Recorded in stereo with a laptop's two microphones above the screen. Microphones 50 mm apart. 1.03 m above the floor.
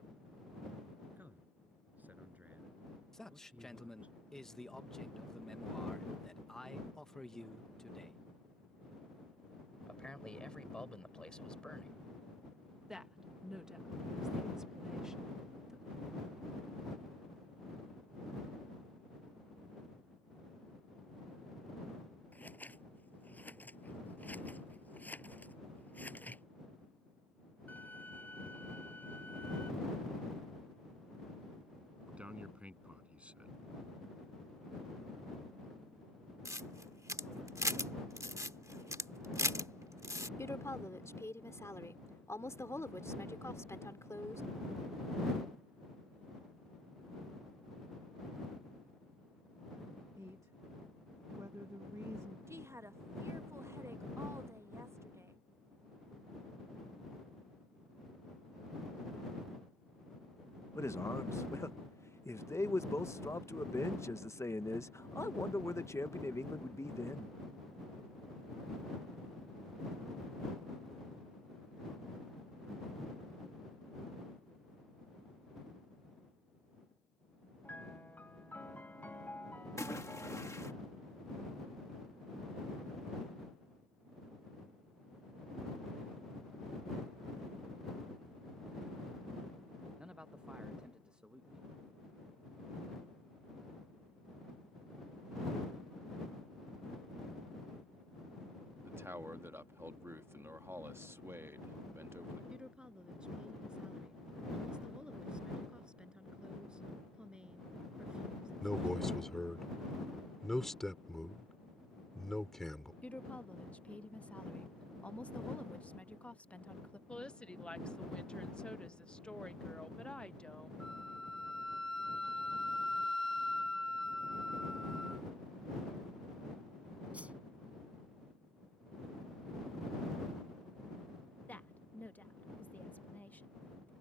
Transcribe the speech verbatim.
Come, said Andrea. Such, gentlemen, is the object of the memoir that I offer you today. Apparently every bulb in the place was burning. That, no doubt, is the explanation. Down your paint pot, he said. Fyodor Pavlovich paid him a salary, almost the whole of which Smerdyakov spent on clothes. Eight. Whether the reason... He had a fearful headache all day yesterday. But his arms, well, if they was both strapped to a bench, as the saying is, I wonder where the champion of England would be then. Tower that upheld Ruth and Norhalis swayed, bent over the... Fyodor Pavlovich paid him a salary, almost the whole of which Smerdyakov spent on clothes, pomade, perfumes... No voice was heard. No step moved. No candle. Fyodor Pavlovich paid him a salary, almost the whole of which Smerdyakov spent on clothes... Felicity likes the winter, and so does the story girl, but I don't.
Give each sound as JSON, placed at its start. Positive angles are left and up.
{"t": 1.2, "sound": "a man speaking", "side_deg": -35}
{"t": 3.1, "sound": "a man speaking", "side_deg": 10}
{"t": 9.9, "sound": "a man speaking", "side_deg": 15}
{"t": 12.9, "sound": "a woman speaking", "side_deg": -10}
{"t": 22.3, "sound": "scissors", "side_deg": 30}
{"t": 27.7, "sound": "a violin", "side_deg": 35}
{"t": 32.1, "sound": "a man speaking", "side_deg": -20}
{"t": 36.5, "sound": "a camera shutter", "side_deg": -70}
{"t": 40.4, "sound": "a woman speaking", "side_deg": 60}
{"t": 50.2, "sound": "a woman speaking", "side_deg": -65}
{"t": 52.5, "sound": "a woman speaking", "side_deg": -55}
{"t": 60.8, "sound": "a man speaking", "side_deg": 60}
{"t": 77.7, "sound": "a piano", "side_deg": 35}
{"t": 79.8, "sound": "a splash", "side_deg": 65}
{"t": 90.0, "sound": "a man speaking", "side_deg": -20}
{"t": 98.8, "sound": "a man speaking", "side_deg": -50}
{"t": 102.5, "sound": "a woman speaking", "side_deg": -15}
{"t": 108.6, "sound": "a man speaking", "side_deg": 5}
{"t": 113.0, "sound": "a woman speaking", "side_deg": 25}
{"t": 117.1, "sound": "a woman speaking", "side_deg": 20}
{"t": 120.8, "sound": "a flute", "side_deg": 10}
{"t": 127.1, "sound": "a whoosh", "side_deg": -25}
{"t": 131.5, "sound": "a woman speaking", "side_deg": 30}